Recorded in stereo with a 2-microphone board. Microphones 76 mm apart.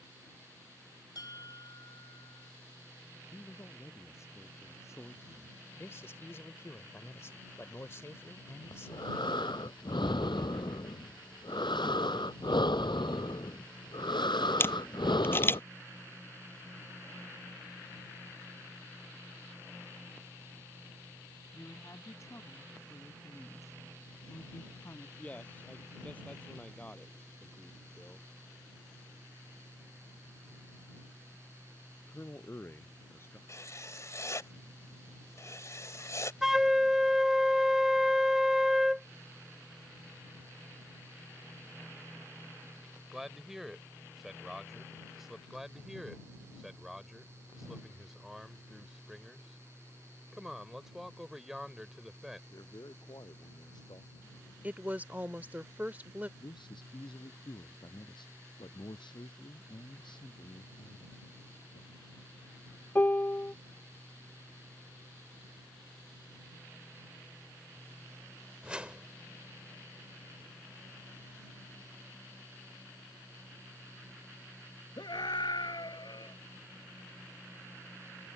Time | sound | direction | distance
1.1 | a bell | 50° left (ahead or behind) | ?
3.3 | a man speaking | 35° left (ahead or behind) | ?
5.8 | a man speaking | 35° left (ahead or behind) | ?
8.7 | breathing | 90° left | ?
14.6 | a camera shutter | 30° left (ahead or behind) | ?
21.5 | a woman speaking | 40° left (ahead or behind) | ?
25.2 | a man speaking | 20° left (ahead or behind) | ?
32.1 | a man speaking | 35° left (ahead or behind) | ?
33.5 | writing | 40° left (ahead or behind) | ?
36.4 | a flute | 5° right (ahead or behind) | ?
43.1 | a man speaking | 5° right (ahead or behind) | ?
45.5 | a man speaking | 5° right (ahead or behind) | ?
52.5 | a man speaking | 65° left (ahead or behind) | ?
54.6 | a woman speaking | 20° right (ahead or behind) | ?
56.4 | a man speaking | 85° left | ?
63.0 | a piano | 25° left (ahead or behind) | ?
68.6 | a whoosh | 15° right (ahead or behind) | ?
75.0 | a scream | 70° left (ahead or behind) | ?